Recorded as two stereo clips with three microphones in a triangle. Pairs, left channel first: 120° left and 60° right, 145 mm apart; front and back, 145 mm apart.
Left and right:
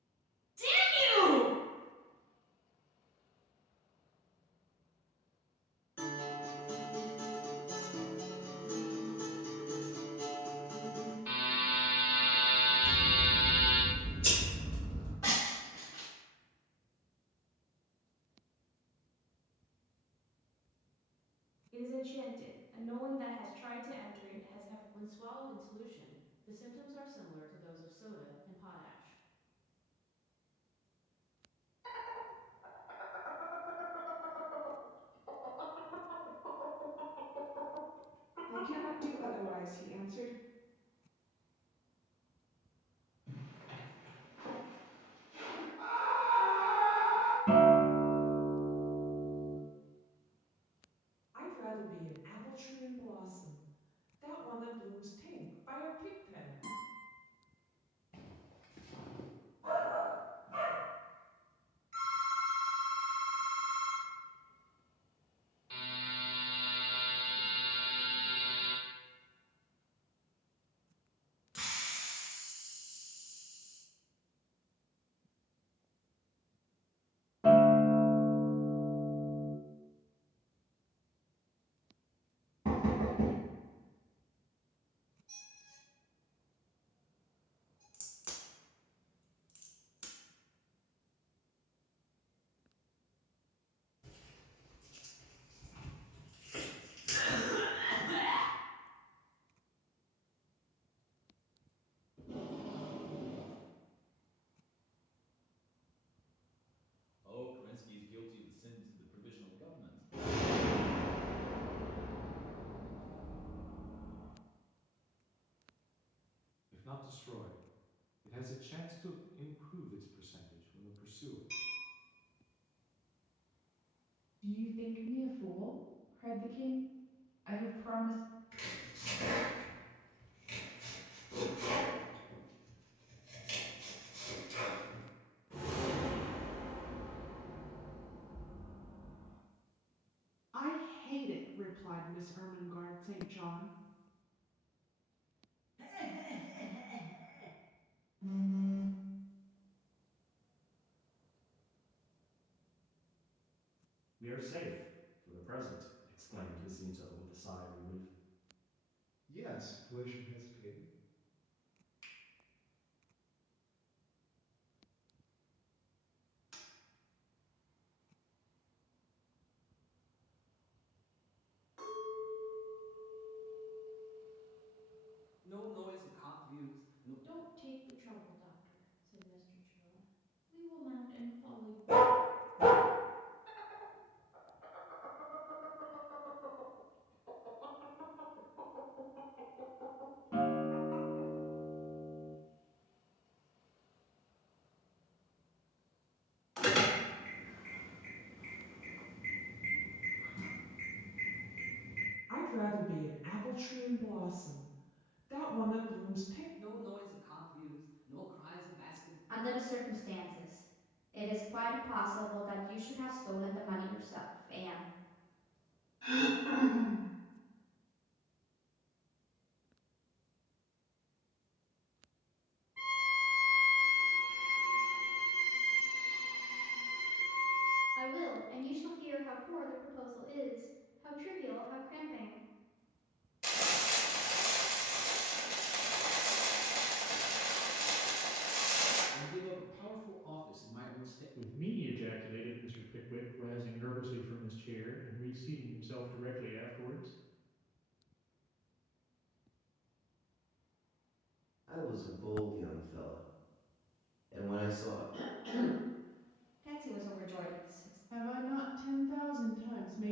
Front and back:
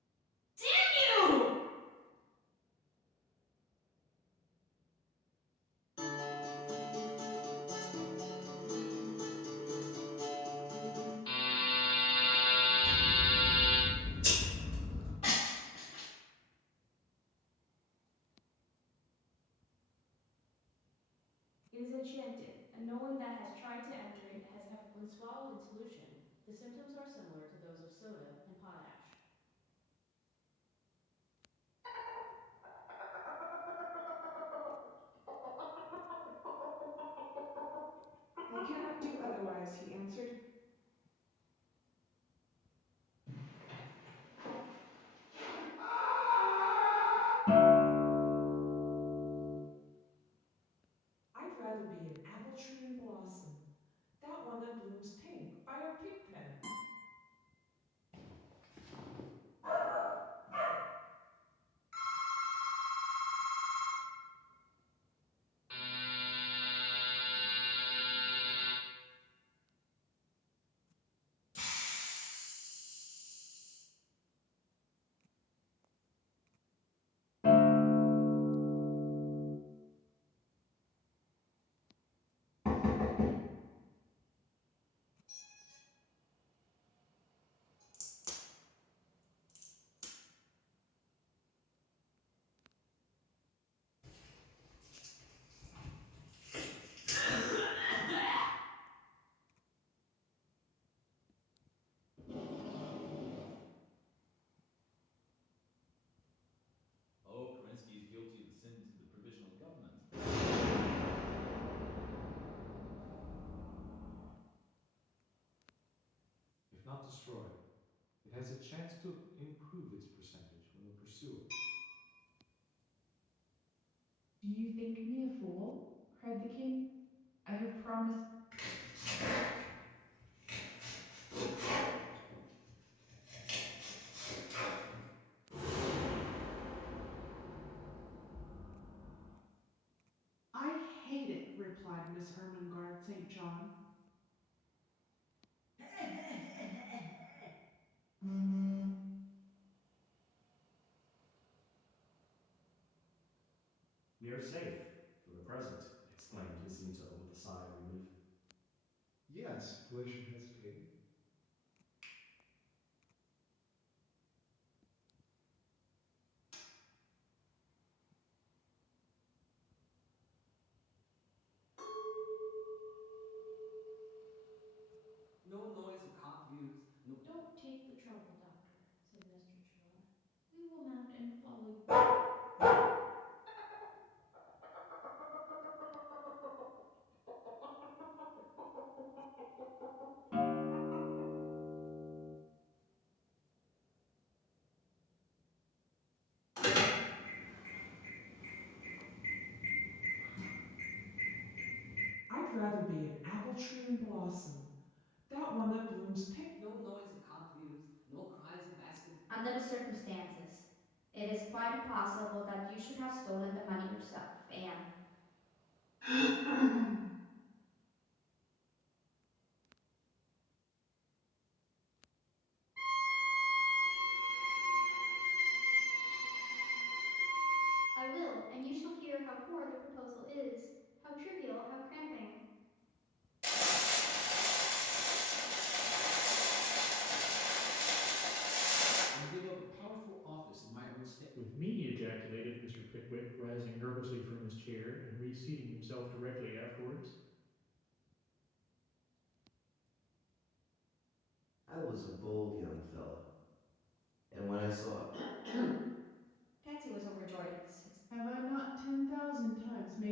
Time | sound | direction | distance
0.6 | a shout | 5° right | 1.6 m
6.0 | a guitar | 45° left | 1.2 m
11.3 | a buzzer | 5° left | 0.8 m
12.8 | scissors | 75° left | 1.4 m
15.2 | breaking glass | 50° left | 1.2 m
21.7 | a woman speaking | 35° left | 1.6 m
24.9 | a woman speaking | 15° left | 1.2 m
31.8 | laughter | 140° left | 1.1 m
38.5 | a woman speaking | 85° left | 1.9 m
43.3 | a zipper | 10° left | 1.5 m
45.8 | a scream | 50° left | 1.7 m
47.5 | a guitar | 165° right | 0.7 m
51.3 | a woman speaking | 105° left | 1.5 m
56.6 | a guitar | 85° left | 1.7 m
58.1 | footsteps | 135° left | 0.8 m
59.6 | a shout | 60° right | 1.5 m
61.9 | a phone ringing | 75° right | 1.1 m
65.7 | a buzzer | 105° left | 1.1 m
71.5 | a hiss | 30° left | 0.5 m
77.4 | a guitar | 25° left | 1.2 m
82.7 | knocking | 95° right | 0.9 m
85.3 | a squeak | 15° right | 1.0 m
87.9 | a crack | 135° right | 0.5 m
94.0 | tearing paper | 90° left | 1.5 m
97.1 | a cough | 100° right | 1.3 m
102.2 | tape being pulled | 115° right | 1.4 m
107.2 | a man speaking | 115° left | 1.1 m
110.1 | a whoosh | 125° left | 0.8 m
116.7 | a man speaking | 45° left | 1.2 m
121.5 | a bell | 60° left | 1.7 m
124.4 | a woman speaking | 75° right | 1.0 m
128.5 | chopping | 100° left | 1.1 m
135.5 | a whoosh | 165° left | 1.5 m
140.5 | a woman speaking | 40° left | 1.4 m
145.8 | laughter | 15° left | 1.4 m
148.2 | a phone buzzing | 60° right | 0.5 m
154.2 | a man speaking | 15° left | 1.9 m
159.3 | a man speaking | 140° left | 1.4 m
162.0 | a finger snap | 95° left | 0.8 m
166.5 | a dropped coin | 30° left | 0.6 m
171.8 | a clink | 35° left | 1.6 m
175.4 | a man speaking | 130° left | 1.1 m
177.2 | a woman speaking | straight ahead | 1.3 m
181.9 | a dog barking | 80° left | 1.6 m
183.5 | laughter | 15° left | 1.4 m
190.3 | a guitar | 105° left | 0.7 m
196.6 | an alarm | 35° left | 0.8 m
202.3 | a woman speaking | 55° left | 1.6 m
206.6 | a man speaking | 20° left | 1.2 m
209.3 | a woman speaking | 55° right | 1.0 m
216.0 | throat clearing | 70° left | 1.5 m
222.8 | a violin | 125° right | 1.0 m
227.9 | a woman speaking | 25° right | 1.3 m
233.4 | frying | 105° left | 0.8 m
239.1 | a man speaking | 90° right | 1.2 m
241.3 | a man speaking | 50° left | 1.7 m
251.7 | a man speaking | 50° right | 1.1 m
255.1 | a cough | 145° left | 1.4 m
256.6 | a woman speaking | 5° left | 1.2 m
258.1 | a woman speaking | 40° right | 1.4 m